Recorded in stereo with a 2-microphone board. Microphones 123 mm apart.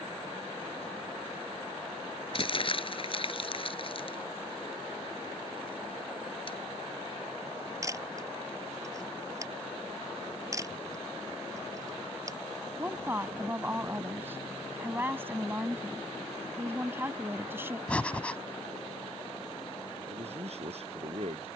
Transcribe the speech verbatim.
One thought, above all others, harassed and alarmed him, made one calculated to shift. It was useless for the wig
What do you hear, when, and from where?
2.3 s crumpling: 50° left (ahead or behind)
7.8 s a camera shutter: 25° right (ahead or behind)
12.8 s a woman speaking: 20° right (ahead or behind)
17.9 s breathing: 10° left (ahead or behind)
20.1 s a man speaking: 60° right (ahead or behind)